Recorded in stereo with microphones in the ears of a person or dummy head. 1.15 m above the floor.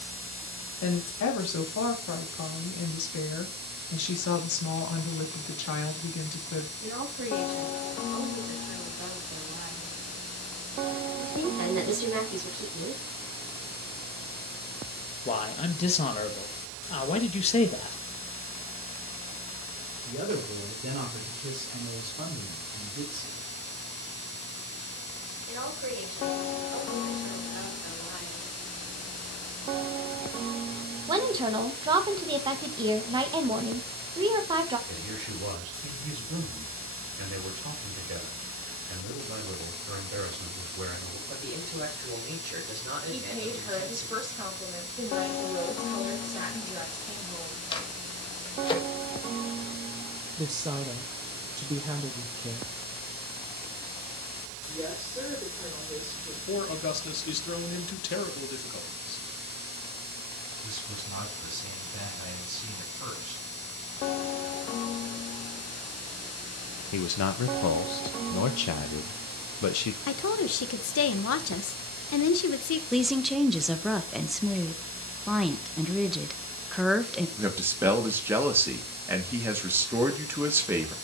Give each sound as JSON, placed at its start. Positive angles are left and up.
{"t": 0.8, "sound": "a woman speaking", "side_deg": 70, "distance_m": 1.7}
{"t": 6.8, "sound": "a woman speaking", "side_deg": -65, "distance_m": 6.0}
{"t": 11.2, "sound": "a woman speaking", "side_deg": -75, "distance_m": 5.0}
{"t": 15.2, "sound": "a man speaking", "side_deg": 30, "distance_m": 1.3}
{"t": 20.1, "sound": "a man speaking", "side_deg": -45, "distance_m": 3.5}
{"t": 25.4, "sound": "a woman speaking", "side_deg": -80, "distance_m": 7.0}
{"t": 31.1, "sound": "a woman speaking", "side_deg": -25, "distance_m": 1.1}
{"t": 34.9, "sound": "a man speaking", "side_deg": -70, "distance_m": 4.5}
{"t": 41.3, "sound": "a man speaking", "side_deg": -55, "distance_m": 5.0}
{"t": 43.1, "sound": "a woman speaking", "side_deg": -15, "distance_m": 2.5}
{"t": 47.7, "sound": "a microwave", "side_deg": 20, "distance_m": 1.3}
{"t": 50.4, "sound": "a woman speaking", "side_deg": -20, "distance_m": 0.7}
{"t": 54.7, "sound": "a woman speaking", "side_deg": -15, "distance_m": 3.5}
{"t": 56.5, "sound": "a man speaking", "side_deg": 50, "distance_m": 1.4}
{"t": 60.6, "sound": "a man speaking", "side_deg": -80, "distance_m": 7.0}
{"t": 66.9, "sound": "a man speaking", "side_deg": 85, "distance_m": 0.6}
{"t": 70.1, "sound": "a woman speaking", "side_deg": 65, "distance_m": 0.8}
{"t": 72.9, "sound": "a woman speaking", "side_deg": -5, "distance_m": 0.8}
{"t": 77.4, "sound": "a man speaking", "side_deg": -15, "distance_m": 1.3}